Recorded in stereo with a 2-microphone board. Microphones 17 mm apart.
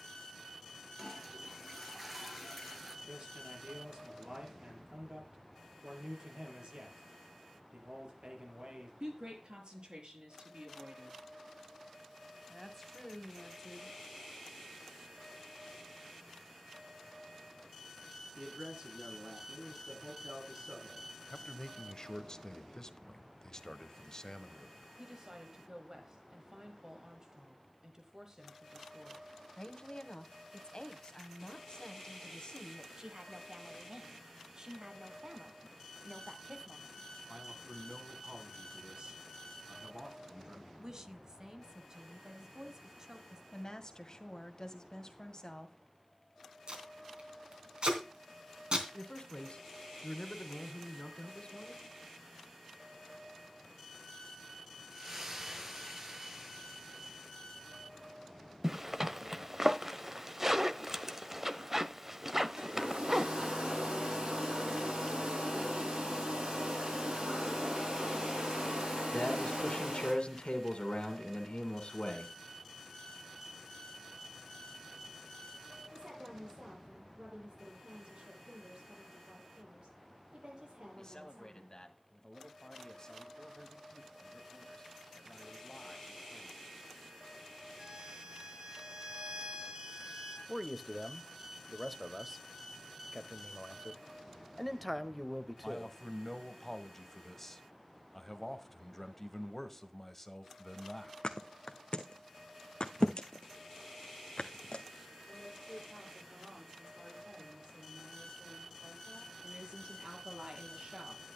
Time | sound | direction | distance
1.0 | a toilet flushing | 15° right (ahead or behind) | 3 m
3.0 | a man speaking | 65° right (ahead or behind) | 5.5 m
9.0 | a woman speaking | 70° right (ahead or behind) | 5.5 m
12.5 | a woman speaking | 10° left (ahead or behind) | 2 m
18.4 | a man speaking | 60° right (ahead or behind) | 3.5 m
21.3 | a man speaking | 30° left (ahead or behind) | 1.2 m
25.0 | a woman speaking | 35° right (ahead or behind) | 1.7 m
29.6 | a woman speaking | 50° left (ahead or behind) | 1.7 m
33.0 | a woman speaking | 40° right (ahead or behind) | 1.4 m
37.3 | a man speaking | 60° right (ahead or behind) | 3 m
40.8 | a woman speaking | 40° right (ahead or behind) | 1.7 m
43.5 | a woman speaking | 35° left (ahead or behind) | 2 m
46.7 | tape being pulled | 65° right (ahead or behind) | 3 m
48.9 | a man speaking | 60° left (ahead or behind) | 2.5 m
54.9 | a splash | 25° right (ahead or behind) | 1.7 m
58.6 | a zipper | 25° right (ahead or behind) | 0.8 m
62.6 | a hair dryer | 75° right (ahead or behind) | 9.5 m
69.1 | a man speaking | 65° left (ahead or behind) | 2.5 m
75.9 | a woman speaking | 80° right | 8.5 m
81.0 | a man speaking | 35° left (ahead or behind) | 2 m
87.8 | a violin | 30° right (ahead or behind) | 2.5 m
90.5 | a man speaking | 5° right (ahead or behind) | 0.9 m
95.6 | a man speaking | 10° left (ahead or behind) | 1.5 m
101.2 | a thud | 60° left (ahead or behind) | 1.0 m
105.3 | a woman speaking | 75° right (ahead or behind) | 9.5 m
109.4 | a woman speaking | 75° right (ahead or behind) | 5.5 m